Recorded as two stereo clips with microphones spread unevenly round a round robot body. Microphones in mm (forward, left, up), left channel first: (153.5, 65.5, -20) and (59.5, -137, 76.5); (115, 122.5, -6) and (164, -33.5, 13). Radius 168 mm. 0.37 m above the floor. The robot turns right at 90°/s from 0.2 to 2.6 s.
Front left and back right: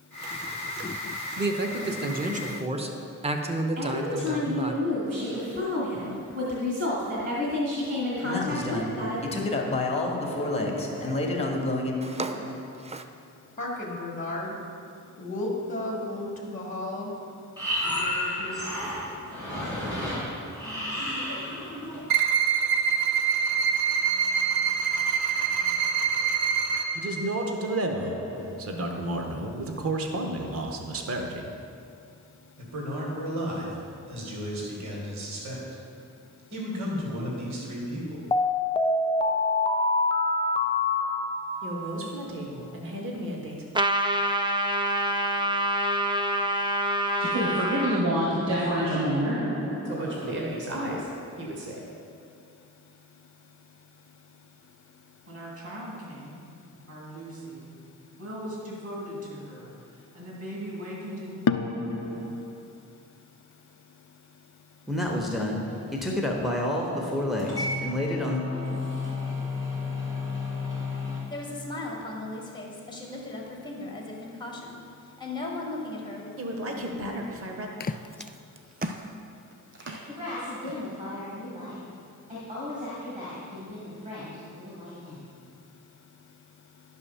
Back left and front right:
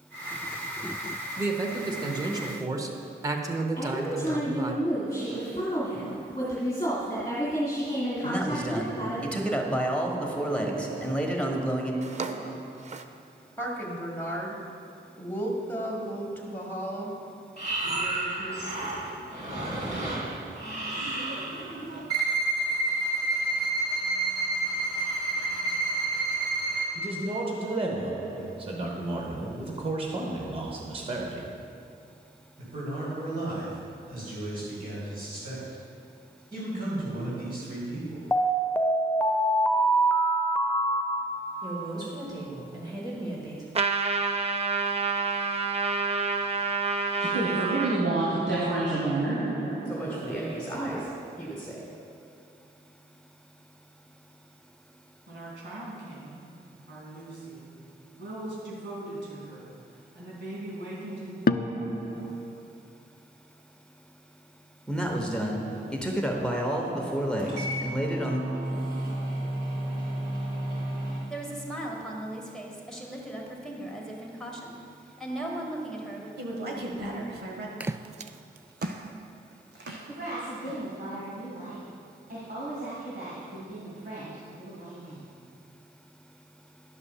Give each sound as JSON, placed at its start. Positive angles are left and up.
{"t": 1.4, "sound": "a man speaking", "azimuth_deg": -140, "distance_m": 0.9}
{"t": 3.8, "sound": "a woman speaking", "azimuth_deg": -175, "distance_m": 2.0}
{"t": 8.2, "sound": "a man speaking", "azimuth_deg": 30, "distance_m": 1.8}
{"t": 12.0, "sound": "a drawer", "azimuth_deg": -35, "distance_m": 0.6}
{"t": 13.6, "sound": "a woman speaking", "azimuth_deg": 30, "distance_m": 1.8}
{"t": 17.6, "sound": "breathing", "azimuth_deg": -35, "distance_m": 4.0}
{"t": 22.1, "sound": "a violin", "azimuth_deg": -150, "distance_m": 0.6}
{"t": 26.9, "sound": "a man speaking", "azimuth_deg": -115, "distance_m": 0.9}
{"t": 32.6, "sound": "a man speaking", "azimuth_deg": -120, "distance_m": 2.5}
{"t": 38.3, "sound": "an alarm", "azimuth_deg": 35, "distance_m": 0.8}
{"t": 41.6, "sound": "a woman speaking", "azimuth_deg": -130, "distance_m": 1.5}
{"t": 43.8, "sound": "a trumpet", "azimuth_deg": -25, "distance_m": 0.9}
{"t": 47.2, "sound": "a woman speaking", "azimuth_deg": -90, "distance_m": 2.0}
{"t": 49.9, "sound": "a woman speaking", "azimuth_deg": -170, "distance_m": 1.5}
{"t": 55.3, "sound": "a woman speaking", "azimuth_deg": -90, "distance_m": 3.0}
{"t": 61.5, "sound": "a guitar", "azimuth_deg": 75, "distance_m": 0.7}
{"t": 64.9, "sound": "a man speaking", "azimuth_deg": 40, "distance_m": 1.0}
{"t": 67.4, "sound": "a microwave", "azimuth_deg": -35, "distance_m": 4.0}
{"t": 71.3, "sound": "a woman speaking", "azimuth_deg": 25, "distance_m": 2.0}
{"t": 76.4, "sound": "a woman speaking", "azimuth_deg": -80, "distance_m": 1.5}
{"t": 77.8, "sound": "footsteps", "azimuth_deg": 5, "distance_m": 0.5}
{"t": 80.1, "sound": "a woman speaking", "azimuth_deg": -50, "distance_m": 3.0}